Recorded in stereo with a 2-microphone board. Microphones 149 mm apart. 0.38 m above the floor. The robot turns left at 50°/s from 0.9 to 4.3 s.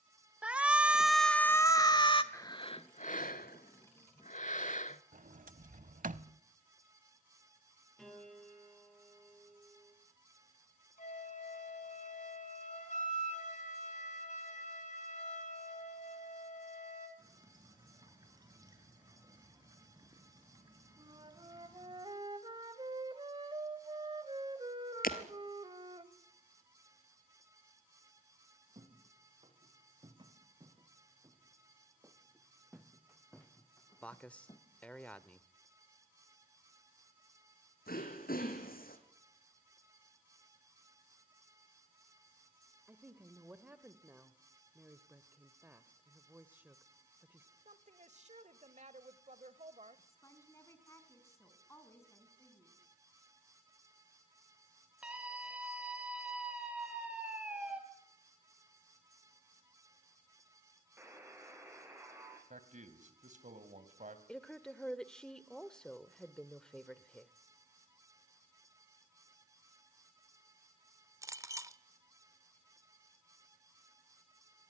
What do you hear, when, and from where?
0.4 s a shout: 170° right, 1.9 m; by 2.2 s 125° left, 1.9 m
2.3 s breathing: 160° left, 0.8 m; by 5.0 s 60° left, 0.8 m
5.1 s a sliding door: 65° right (ahead or behind), 0.8 m
8.0 s a piano: 5° left (ahead or behind), 6.5 m
11.0 s a flute: 55° left (ahead or behind), 4.5 m
17.2 s dripping: 25° right (ahead or behind), 6 m
21.0 s a flute: 30° right (ahead or behind), 1.3 m
25.0 s breaking glass: 75° left (ahead or behind), 2 m
28.8 s footsteps: 45° right (ahead or behind), 6 m; by 34.6 s 40° left (ahead or behind), 2.5 m
34.0 s a man speaking: 10° left (ahead or behind), 0.8 m
37.9 s throat clearing: 80° left, 3 m
42.9 s a woman speaking: 15° right (ahead or behind), 1.1 m
47.6 s a woman speaking: 50° right (ahead or behind), 1.4 m
50.0 s a woman speaking: 20° left (ahead or behind), 4 m
55.0 s a scream: 10° right (ahead or behind), 2 m
61.0 s a buzzer: 15° right (ahead or behind), 6.5 m
62.5 s a man speaking: 60° right (ahead or behind), 2.5 m
64.3 s a woman speaking: 5° left (ahead or behind), 1.0 m
71.2 s a clink: 20° right (ahead or behind), 0.7 m